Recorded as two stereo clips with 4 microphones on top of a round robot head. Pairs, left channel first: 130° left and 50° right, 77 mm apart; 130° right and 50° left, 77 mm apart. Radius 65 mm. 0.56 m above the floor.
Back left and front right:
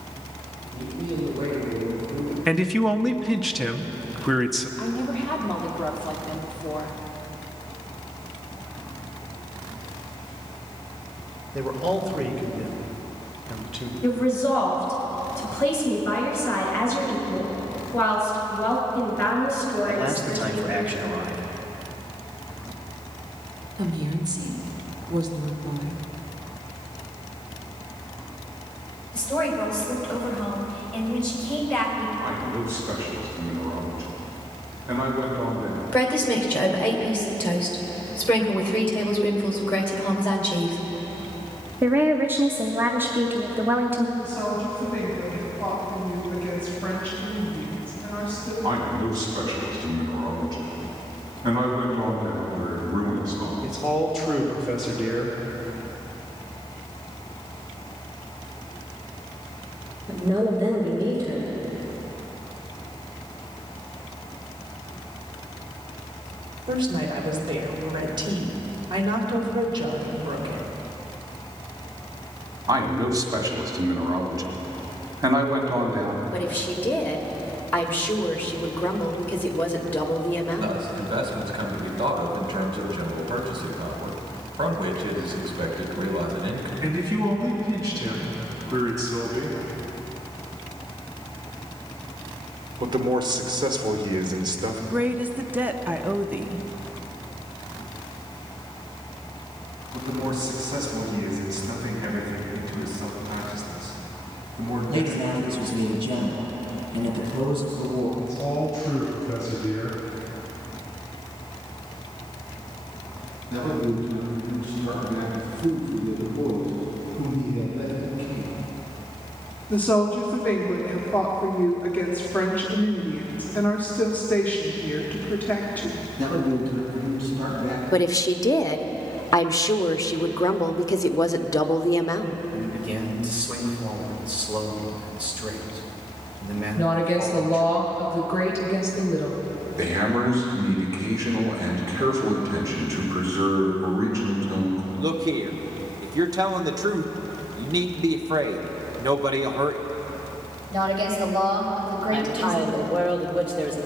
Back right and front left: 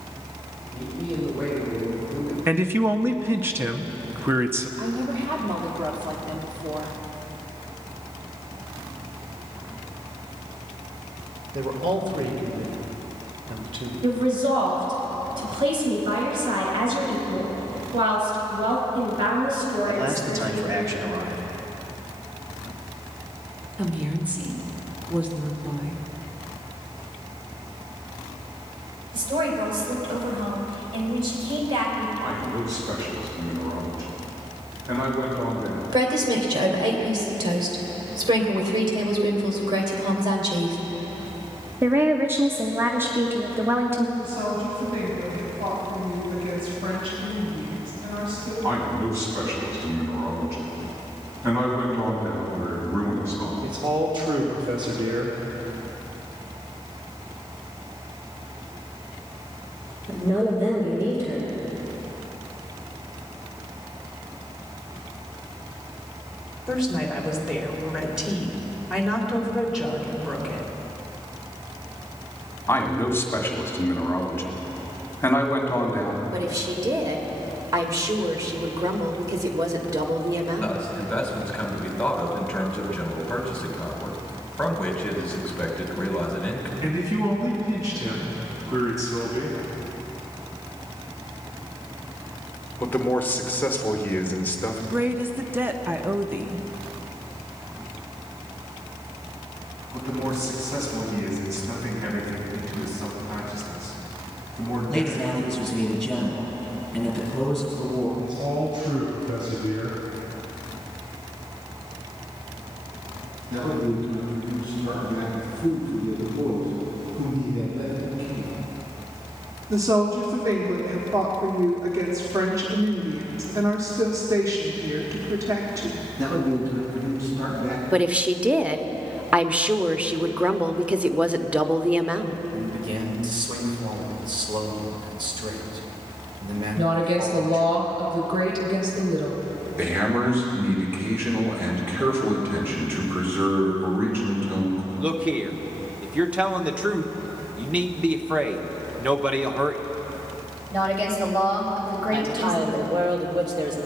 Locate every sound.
0.7 s a man speaking: 30° right, 3.5 m
2.5 s a man speaking: 35° left, 0.8 m
4.8 s a woman speaking: 55° left, 1.4 m
11.5 s a man speaking: 35° left, 1.7 m
14.0 s a woman speaking: 70° left, 4 m
19.9 s a man speaking: 15° left, 1.8 m
23.8 s a woman speaking: 20° right, 1.5 m
29.1 s a woman speaking: 55° left, 3.5 m
32.2 s a man speaking: 5° left, 3 m
35.9 s a woman speaking: 60° left, 2.5 m
41.8 s a woman speaking: straight ahead, 0.8 m
44.2 s a woman speaking: 55° left, 4 m
48.6 s a man speaking: 5° right, 5 m
53.6 s a man speaking: 35° left, 1.5 m
60.1 s a woman speaking: 5° right, 2.5 m
66.7 s a woman speaking: 30° right, 2.5 m
72.7 s a man speaking: 75° right, 1.7 m
76.3 s a woman speaking: 70° left, 1.7 m
80.6 s a man speaking: 50° right, 2.5 m
86.8 s a man speaking: straight ahead, 5 m
92.8 s a man speaking: 60° right, 1.5 m
94.9 s a woman speaking: 5° left, 0.7 m
99.9 s a man speaking: 5° right, 4 m
104.9 s a man speaking: 40° right, 5 m
108.2 s a man speaking: 75° left, 2.5 m
113.5 s a man speaking: 15° left, 5.5 m
119.7 s a woman speaking: 70° left, 1.3 m
126.2 s a man speaking: 5° right, 4.5 m
127.9 s a woman speaking: 120° left, 0.8 m
132.5 s a man speaking: 25° left, 2.5 m
136.8 s a woman speaking: 70° left, 3.5 m
139.8 s a man speaking: 10° right, 2 m
145.0 s a man speaking: 20° right, 1.1 m
150.7 s a woman speaking: 15° right, 3.5 m
152.1 s a man speaking: 20° left, 2.0 m